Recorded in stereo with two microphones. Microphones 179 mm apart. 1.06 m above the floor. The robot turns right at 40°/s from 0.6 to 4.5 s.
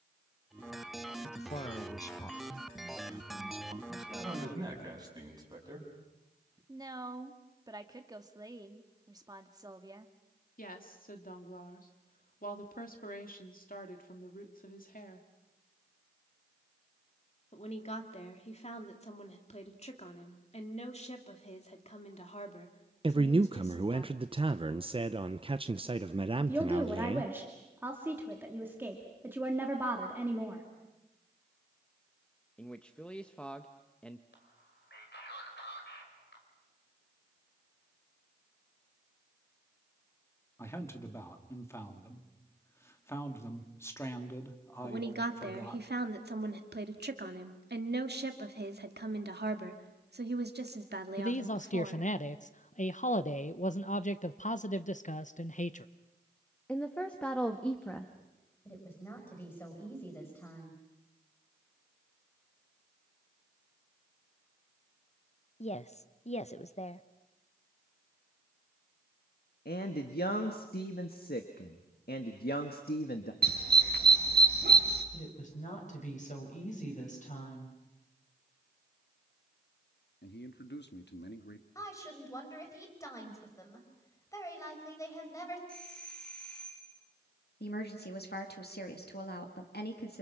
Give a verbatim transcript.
Fire response. Not doing that kind of thing, Inspector. No, but I could go sleigh, responded Sylvia. Yes, said Danglars, while the perspiration started from the roots of his hair. But when he got there, he found that someone had played a trick on him, and no ship of his had come into harbor. Every newcomer who entered the tavern said on catching sight of Madame You'll do what I wish. I'll see to it that you escape, that you are never bothered any more. In which Phileas Fogg and I hunted about and found them. Found them stranded. But when he got there, he found that someone had played a trick on him, and no ship of his had come into harbor, so he was just as badly off as before. To these austere fanatics, a holiday was an object of positive disgust and hatred. In the first battle of Ypres, it was not to be so easy this time. Yes, yes, it was there. And did young Stephen sicken? And did young Stephen die? It was not to be so easy this time. And he introduced me to many great... I shouldn't wonder if he dined with them. Very likely they have never... The emergency was far too serious to allow of any consideration.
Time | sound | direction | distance
1.2 | a man speaking | 125° left | 0.9 m
3.9 | a man speaking | centre (ahead or behind) | 6.5 m
6.7 | a woman speaking | 20° right (ahead or behind) | 1.8 m
10.6 | a woman speaking | 55° left (ahead or behind) | 2.5 m
17.5 | a woman speaking | 40° left (ahead or behind) | 2.5 m
23.0 | a man speaking | 30° right (ahead or behind) | 0.6 m
26.4 | a woman speaking | 10° right (ahead or behind) | 2.5 m
32.6 | a man speaking | 5° left (ahead or behind) | 0.9 m
34.3 | a man speaking | 85° left | 5.5 m
40.6 | a man speaking | 15° left (ahead or behind) | 2.5 m
44.8 | a woman speaking | 75° right (ahead or behind) | 2 m
51.2 | a man speaking | 45° left (ahead or behind) | 0.7 m
56.7 | a woman speaking | 5° left (ahead or behind) | 1.3 m
58.6 | a woman speaking | 20° left (ahead or behind) | 5.5 m
65.6 | a woman speaking | 40° left (ahead or behind) | 0.7 m
69.7 | a man speaking | 65° left (ahead or behind) | 1.5 m
73.4 | a dog barking | 70° right (ahead or behind) | 4 m
75.1 | a woman speaking | 45° left (ahead or behind) | 6 m
80.2 | a man speaking | 85° left | 1.5 m
81.8 | a woman speaking | 20° left (ahead or behind) | 5 m
85.7 | a doorbell | 5° left (ahead or behind) | 3.5 m
87.6 | a woman speaking | 70° left (ahead or behind) | 2 m